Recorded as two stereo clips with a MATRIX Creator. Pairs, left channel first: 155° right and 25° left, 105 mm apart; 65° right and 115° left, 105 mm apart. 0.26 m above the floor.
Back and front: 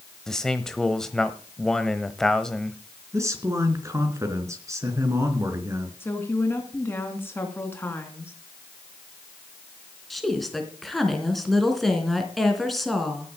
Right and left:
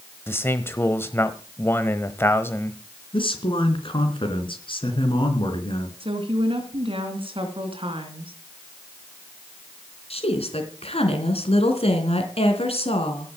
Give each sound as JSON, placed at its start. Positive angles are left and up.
{"t": 0.3, "sound": "a man speaking", "azimuth_deg": -80, "distance_m": 0.9}
{"t": 3.1, "sound": "a man speaking", "azimuth_deg": -35, "distance_m": 3.5}
{"t": 6.0, "sound": "a woman speaking", "azimuth_deg": 135, "distance_m": 3.5}
{"t": 10.1, "sound": "a woman speaking", "azimuth_deg": -70, "distance_m": 3.0}